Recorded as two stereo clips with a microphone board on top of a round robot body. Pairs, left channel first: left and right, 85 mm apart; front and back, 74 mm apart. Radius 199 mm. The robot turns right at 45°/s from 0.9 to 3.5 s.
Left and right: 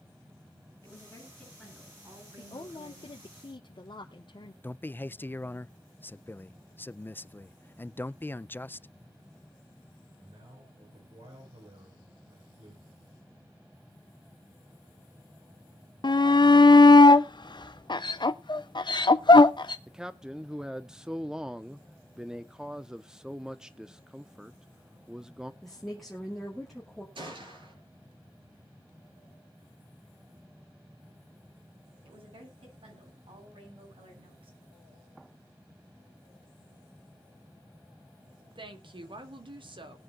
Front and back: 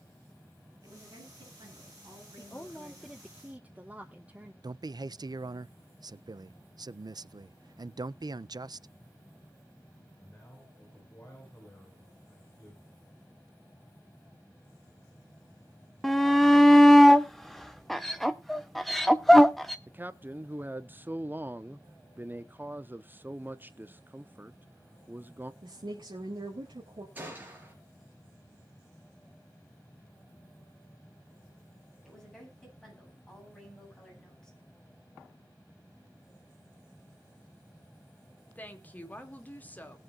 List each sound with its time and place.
0.8 s a woman speaking: 145° left, 8.5 m; by 3.4 s 105° right, 8.5 m
2.4 s a woman speaking: 60° left, 1.5 m; by 4.5 s 110° left, 1.5 m
4.6 s a man speaking: 160° left, 0.5 m
10.2 s a man speaking: 65° right, 5.5 m
16.0 s a shout: 85° left, 0.7 m
19.9 s a man speaking: 165° right, 0.9 m
25.6 s a woman speaking: straight behind, 2 m
27.1 s a gunshot: 115° right, 4 m
32.0 s a woman speaking: 80° right, 9 m
38.5 s a woman speaking: 70° right, 2.5 m